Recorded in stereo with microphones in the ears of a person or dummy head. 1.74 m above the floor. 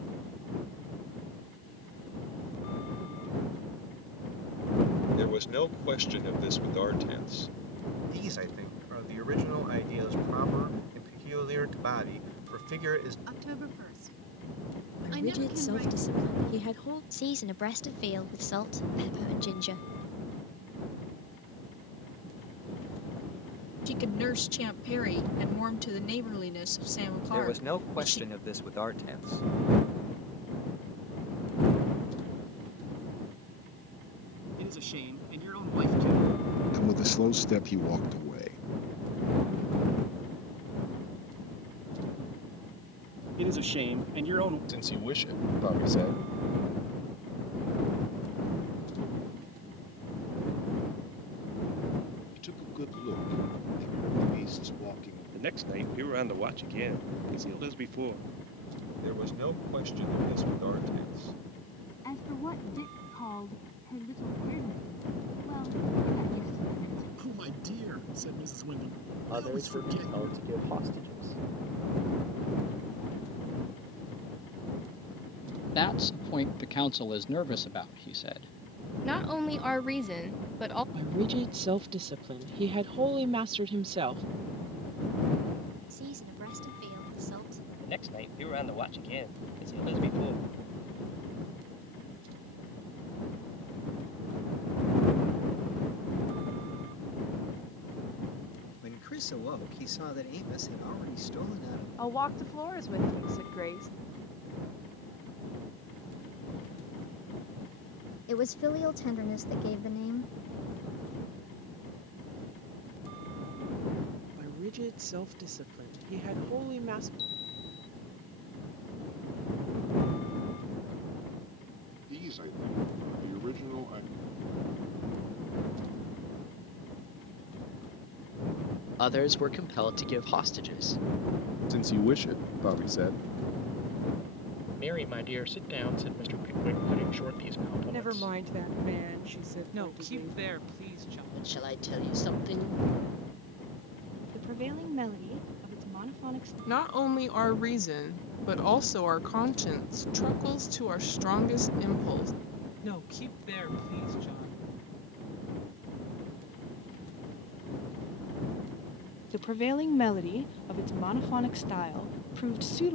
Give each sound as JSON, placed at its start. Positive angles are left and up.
{"t": 5.2, "sound": "a man speaking", "side_deg": 65}
{"t": 8.1, "sound": "a man speaking", "side_deg": -75}
{"t": 13.3, "sound": "a woman speaking", "side_deg": -90}
{"t": 15.0, "sound": "a woman speaking", "side_deg": 80}
{"t": 17.1, "sound": "a woman speaking", "side_deg": 70}
{"t": 23.9, "sound": "a woman speaking", "side_deg": 80}
{"t": 27.3, "sound": "a man speaking", "side_deg": 10}
{"t": 34.6, "sound": "a man speaking", "side_deg": -90}
{"t": 36.7, "sound": "a man speaking", "side_deg": 55}
{"t": 43.4, "sound": "a man speaking", "side_deg": -30}
{"t": 44.7, "sound": "a man speaking", "side_deg": 25}
{"t": 52.4, "sound": "a man speaking", "side_deg": 45}
{"t": 55.3, "sound": "a man speaking", "side_deg": -50}
{"t": 59.0, "sound": "a man speaking", "side_deg": -90}
{"t": 62.0, "sound": "a woman speaking", "side_deg": 20}
{"t": 67.2, "sound": "a man speaking", "side_deg": -75}
{"t": 69.3, "sound": "a man speaking", "side_deg": -10}
{"t": 75.8, "sound": "a man speaking", "side_deg": 30}
{"t": 79.0, "sound": "a woman speaking", "side_deg": 5}
{"t": 80.9, "sound": "a woman speaking", "side_deg": -25}
{"t": 85.9, "sound": "a woman speaking", "side_deg": -80}
{"t": 87.8, "sound": "a man speaking", "side_deg": 40}
{"t": 98.8, "sound": "a man speaking", "side_deg": 75}
{"t": 102.0, "sound": "a woman speaking", "side_deg": 15}
{"t": 108.3, "sound": "a woman speaking", "side_deg": 75}
{"t": 114.4, "sound": "a woman speaking", "side_deg": -50}
{"t": 117.2, "sound": "a chime", "side_deg": 60}
{"t": 122.1, "sound": "a man speaking", "side_deg": -30}
{"t": 129.0, "sound": "a man speaking", "side_deg": 60}
{"t": 131.7, "sound": "a man speaking", "side_deg": 70}
{"t": 134.8, "sound": "a man speaking", "side_deg": 10}
{"t": 137.9, "sound": "a woman speaking", "side_deg": -35}
{"t": 139.7, "sound": "a woman speaking", "side_deg": -60}
{"t": 141.3, "sound": "a woman speaking", "side_deg": 60}
{"t": 144.3, "sound": "a woman speaking", "side_deg": -40}
{"t": 146.7, "sound": "a woman speaking", "side_deg": 70}
{"t": 152.8, "sound": "a woman speaking", "side_deg": 60}
{"t": 159.3, "sound": "a woman speaking", "side_deg": 40}